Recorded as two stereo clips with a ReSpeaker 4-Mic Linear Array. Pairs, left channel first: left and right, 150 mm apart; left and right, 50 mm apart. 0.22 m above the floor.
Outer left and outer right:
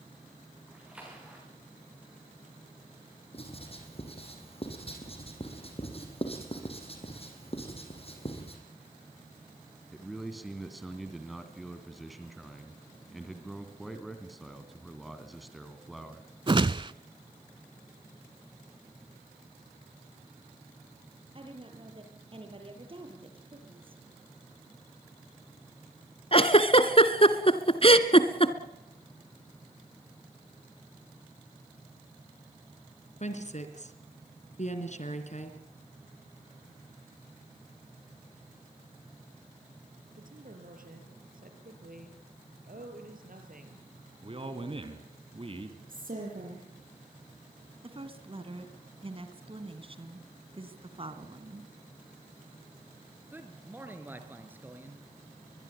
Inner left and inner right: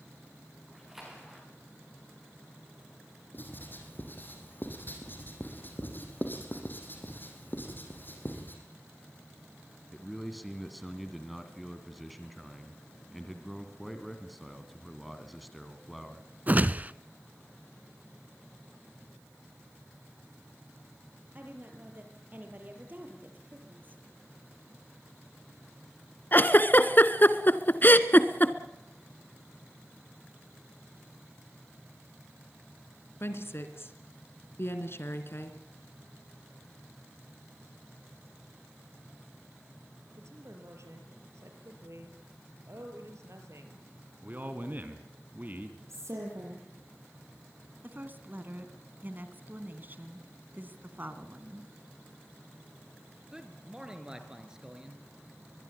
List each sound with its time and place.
0.7 s a splash: 5° right (ahead or behind), 9 m
3.3 s writing: 40° left (ahead or behind), 4.5 m
9.9 s a man speaking: centre (ahead or behind), 2.0 m
16.5 s a whoosh: 35° right (ahead or behind), 0.6 m
21.4 s a woman speaking: 35° right (ahead or behind), 5.5 m
26.3 s a giggle: 40° left (ahead or behind), 1.2 m
33.2 s a woman speaking: 50° left (ahead or behind), 3 m
40.1 s a woman speaking: 70° right (ahead or behind), 4.5 m
44.2 s a man speaking: 40° right (ahead or behind), 2.5 m
45.9 s a woman speaking: 70° right (ahead or behind), 7 m
47.8 s a woman speaking: 40° right (ahead or behind), 2.5 m
53.3 s a man speaking: 15° right (ahead or behind), 3 m